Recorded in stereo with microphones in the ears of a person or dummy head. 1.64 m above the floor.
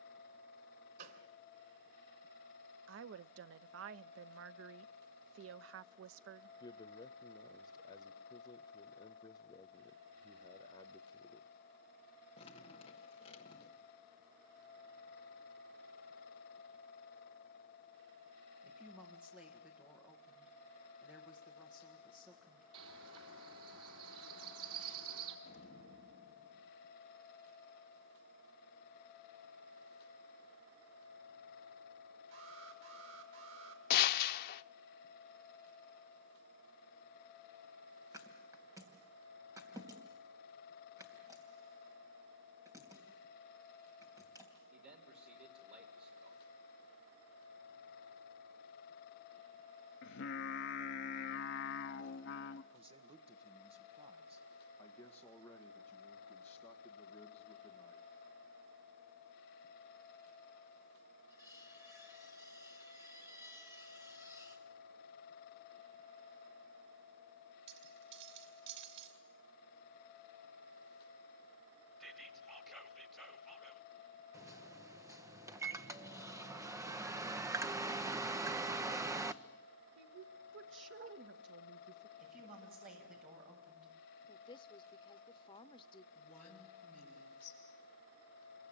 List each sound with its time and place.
1.0 s a gunshot: 55° right (ahead or behind), 3 m
2.9 s a woman speaking: 75° right (ahead or behind), 0.6 m
6.6 s a man speaking: 25° left (ahead or behind), 0.6 m
12.4 s dripping: 30° left (ahead or behind), 1.5 m
18.6 s a woman speaking: 5° right (ahead or behind), 2.0 m
22.7 s a bird: 80° right, 3.5 m
25.4 s an explosion: 35° left (ahead or behind), 1.6 m
32.3 s an alarm: 80° right, 4.5 m
33.9 s a gunshot: 55° left (ahead or behind), 0.6 m
38.1 s a thud: 20° right (ahead or behind), 2.5 m
44.7 s a man speaking: 55° right (ahead or behind), 4.5 m
50.0 s singing: 65° left (ahead or behind), 0.8 m
52.7 s a man speaking: 25° right (ahead or behind), 1.3 m
54.8 s a man speaking: 15° left (ahead or behind), 1.7 m
61.3 s cutlery clinking: 15° right (ahead or behind), 1.9 m
67.7 s a dropped coin: 65° right (ahead or behind), 3.5 m
72.0 s whispering: 10° right (ahead or behind), 0.8 m
74.3 s a microwave: 15° right (ahead or behind), 0.8 m
80.0 s a woman speaking: 65° right (ahead or behind), 1.2 m
82.2 s a woman speaking: 50° right (ahead or behind), 6 m
84.3 s a woman speaking: 25° left (ahead or behind), 0.6 m
86.2 s a woman speaking: 5° left (ahead or behind), 4 m